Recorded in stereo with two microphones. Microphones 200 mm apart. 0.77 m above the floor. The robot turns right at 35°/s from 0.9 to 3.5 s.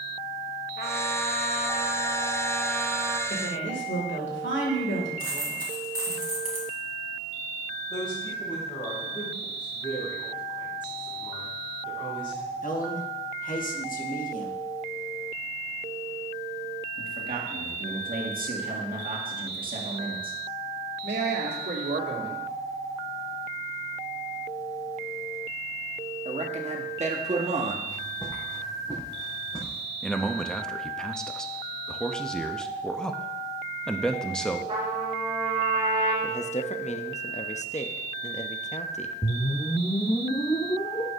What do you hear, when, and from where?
0.8 s a trumpet: 115° left, 1.3 m; by 3.2 s 165° right, 1.3 m
3.3 s a woman speaking: 75° left (ahead or behind), 2.5 m; by 6.2 s 80° left, 2.5 m
5.2 s a dropped coin: 55° right (ahead or behind), 2 m
7.9 s a man speaking: 35° left (ahead or behind), 4.5 m
12.6 s a man speaking: 45° left (ahead or behind), 1.2 m
17.0 s a man speaking: 50° right (ahead or behind), 1.8 m
21.0 s a man speaking: 65° right (ahead or behind), 2 m
26.2 s a man speaking: 35° right (ahead or behind), 1.2 m
27.9 s footsteps: 20° left (ahead or behind), 3.5 m
30.0 s a man speaking: 5° left (ahead or behind), 0.6 m
34.7 s a trumpet: 30° right (ahead or behind), 3.5 m
36.2 s a man speaking: 40° left (ahead or behind), 0.6 m
39.2 s a whoosh: 30° left (ahead or behind), 0.6 m